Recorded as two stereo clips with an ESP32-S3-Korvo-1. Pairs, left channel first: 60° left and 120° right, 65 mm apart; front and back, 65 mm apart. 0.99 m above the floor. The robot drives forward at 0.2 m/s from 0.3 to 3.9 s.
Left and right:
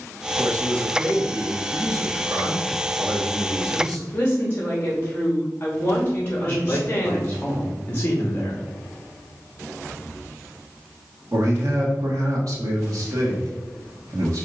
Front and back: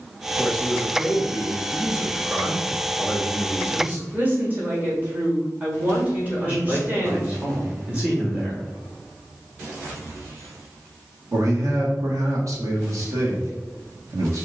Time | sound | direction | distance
0.4 | a man speaking | 85° right | 1.2 m
4.1 | a woman speaking | 115° left | 1.8 m
6.4 | a man speaking | 115° left | 1.1 m
11.3 | a man speaking | 145° right | 1.4 m